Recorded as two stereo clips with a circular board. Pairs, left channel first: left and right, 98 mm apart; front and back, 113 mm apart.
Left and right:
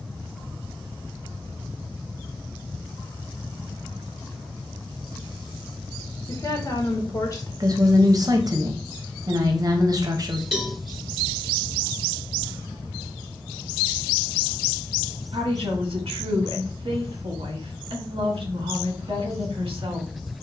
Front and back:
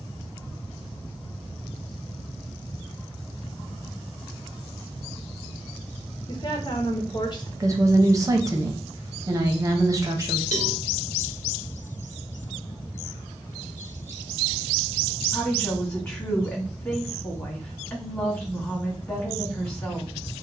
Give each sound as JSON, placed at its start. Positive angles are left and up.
{"t": 6.3, "sound": "a woman speaking", "azimuth_deg": 40, "distance_m": 1.0}
{"t": 7.6, "sound": "a woman speaking", "azimuth_deg": -125, "distance_m": 0.7}
{"t": 10.5, "sound": "a cowbell", "azimuth_deg": 0, "distance_m": 1.4}
{"t": 15.3, "sound": "a woman speaking", "azimuth_deg": -65, "distance_m": 1.4}